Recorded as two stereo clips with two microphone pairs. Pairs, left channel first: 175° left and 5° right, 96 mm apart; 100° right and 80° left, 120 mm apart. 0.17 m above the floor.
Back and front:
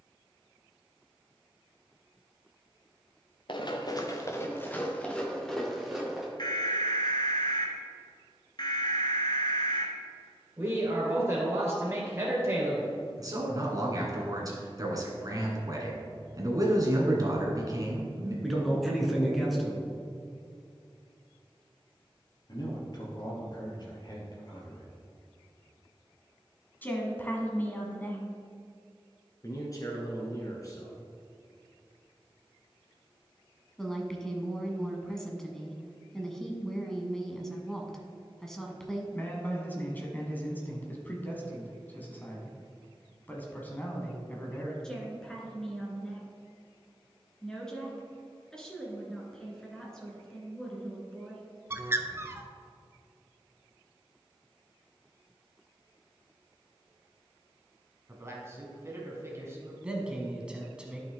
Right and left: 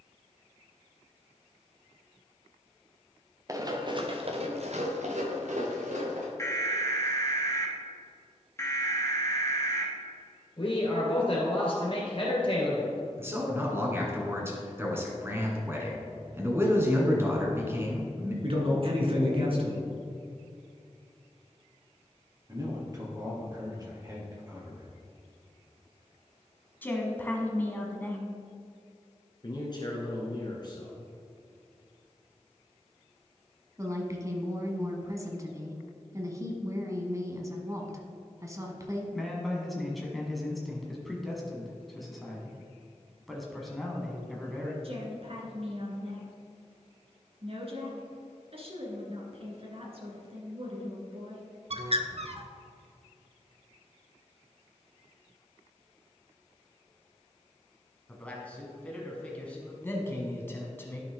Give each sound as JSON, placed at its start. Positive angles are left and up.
{"t": 3.5, "sound": "running footsteps", "azimuth_deg": 145, "distance_m": 1.3}
{"t": 6.4, "sound": "an alarm", "azimuth_deg": -160, "distance_m": 1.4}
{"t": 10.6, "sound": "a man speaking", "azimuth_deg": -60, "distance_m": 3.0}
{"t": 13.2, "sound": "a man speaking", "azimuth_deg": 20, "distance_m": 1.8}
{"t": 18.4, "sound": "a man speaking", "azimuth_deg": 85, "distance_m": 1.9}
{"t": 22.5, "sound": "a man speaking", "azimuth_deg": 140, "distance_m": 3.0}
{"t": 26.8, "sound": "a woman speaking", "azimuth_deg": -150, "distance_m": 1.2}
{"t": 29.4, "sound": "a man speaking", "azimuth_deg": -140, "distance_m": 2.0}
{"t": 33.8, "sound": "a woman speaking", "azimuth_deg": 100, "distance_m": 1.1}
{"t": 39.1, "sound": "a man speaking", "azimuth_deg": 170, "distance_m": 1.2}
{"t": 44.8, "sound": "a woman speaking", "azimuth_deg": 95, "distance_m": 2.0}
{"t": 51.7, "sound": "a bird", "azimuth_deg": 60, "distance_m": 0.6}
{"t": 58.1, "sound": "a man speaking", "azimuth_deg": -30, "distance_m": 1.6}
{"t": 59.8, "sound": "a man speaking", "azimuth_deg": -65, "distance_m": 1.2}